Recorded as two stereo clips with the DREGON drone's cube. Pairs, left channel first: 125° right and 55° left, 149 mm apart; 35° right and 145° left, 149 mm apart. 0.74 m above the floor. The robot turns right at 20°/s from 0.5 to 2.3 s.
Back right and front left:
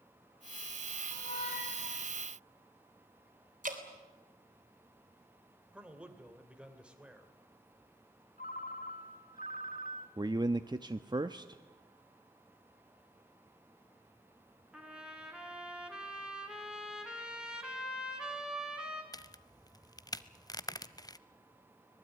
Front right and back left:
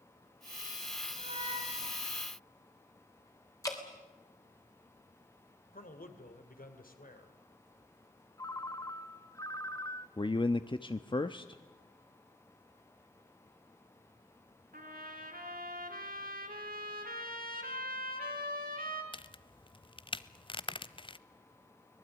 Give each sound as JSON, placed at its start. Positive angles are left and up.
{"t": 1.1, "sound": "a squeak", "azimuth_deg": 180, "distance_m": 4.5}
{"t": 3.6, "sound": "dripping", "azimuth_deg": 30, "distance_m": 3.0}
{"t": 5.7, "sound": "a man speaking", "azimuth_deg": -25, "distance_m": 2.5}
{"t": 8.4, "sound": "a ringtone", "azimuth_deg": -105, "distance_m": 0.9}
{"t": 10.2, "sound": "a man speaking", "azimuth_deg": 5, "distance_m": 0.6}
{"t": 14.7, "sound": "a trumpet", "azimuth_deg": 140, "distance_m": 3.0}
{"t": 19.1, "sound": "a crack", "azimuth_deg": -70, "distance_m": 0.6}